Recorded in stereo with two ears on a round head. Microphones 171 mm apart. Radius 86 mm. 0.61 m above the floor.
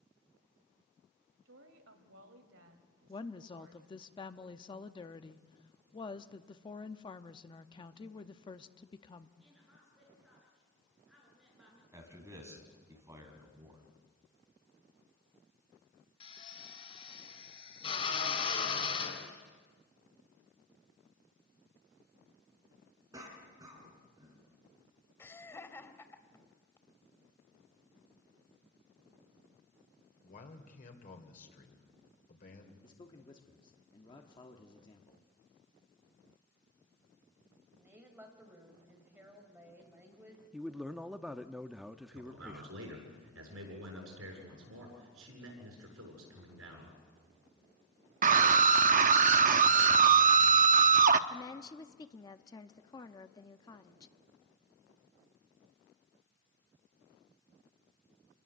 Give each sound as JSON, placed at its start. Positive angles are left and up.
{"t": 1.4, "sound": "a woman speaking", "side_deg": -75, "distance_m": 2.5}
{"t": 3.1, "sound": "a woman speaking", "side_deg": 25, "distance_m": 0.7}
{"t": 9.4, "sound": "a woman speaking", "side_deg": -5, "distance_m": 8.5}
{"t": 11.9, "sound": "a man speaking", "side_deg": -15, "distance_m": 3.5}
{"t": 16.2, "sound": "a drill", "side_deg": 30, "distance_m": 3.5}
{"t": 23.1, "sound": "a cough", "side_deg": -20, "distance_m": 7.0}
{"t": 25.2, "sound": "laughter", "side_deg": 15, "distance_m": 2.5}
{"t": 30.2, "sound": "a man speaking", "side_deg": 45, "distance_m": 2.5}
{"t": 32.8, "sound": "a man speaking", "side_deg": 25, "distance_m": 1.2}
{"t": 37.8, "sound": "a woman speaking", "side_deg": -10, "distance_m": 3.5}
{"t": 40.5, "sound": "a man speaking", "side_deg": -5, "distance_m": 0.7}
{"t": 42.1, "sound": "a man speaking", "side_deg": -80, "distance_m": 7.5}
{"t": 48.2, "sound": "a scream", "side_deg": -45, "distance_m": 0.8}
{"t": 51.3, "sound": "a woman speaking", "side_deg": 20, "distance_m": 0.8}